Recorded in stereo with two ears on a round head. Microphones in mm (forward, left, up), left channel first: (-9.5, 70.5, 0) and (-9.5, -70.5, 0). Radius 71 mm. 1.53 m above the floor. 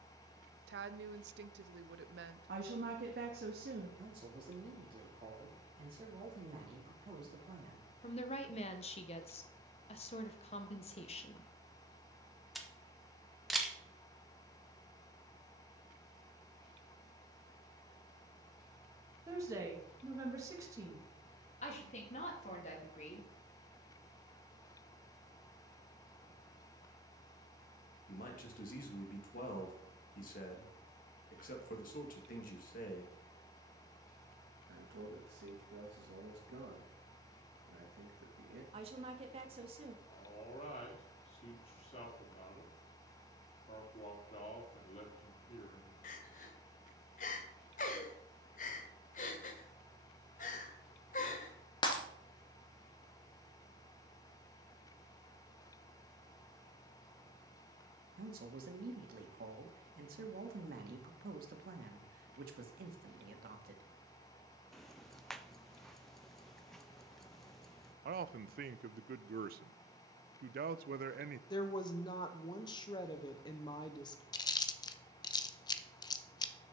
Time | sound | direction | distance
0.7 | a woman speaking | 75° right (ahead or behind) | 0.8 m
2.5 | a woman speaking | 70° right (ahead or behind) | 1.9 m
4.0 | a man speaking | 35° right (ahead or behind) | 4.5 m
8.0 | a woman speaking | 40° left (ahead or behind) | 1.2 m
12.6 | a camera shutter | centre (ahead or behind) | 1.8 m
19.3 | a woman speaking | 20° right (ahead or behind) | 2.5 m
21.6 | a woman speaking | 45° left (ahead or behind) | 3 m
28.1 | a man speaking | 60° left (ahead or behind) | 3 m
34.7 | a man speaking | 80° right | 2.5 m
38.7 | a woman speaking | 35° right (ahead or behind) | 2 m
40.0 | a man speaking | 35° left (ahead or behind) | 3.5 m
46.0 | crying | 50° left (ahead or behind) | 1.8 m
51.8 | breaking glass | 30° left (ahead or behind) | 2.0 m
58.2 | a man speaking | 65° right (ahead or behind) | 2 m
64.7 | ticking | centre (ahead or behind) | 0.7 m
68.0 | a man speaking | 60° right (ahead or behind) | 0.5 m
71.5 | a woman speaking | 25° left (ahead or behind) | 1.1 m
74.3 | chewing | 25° left (ahead or behind) | 0.8 m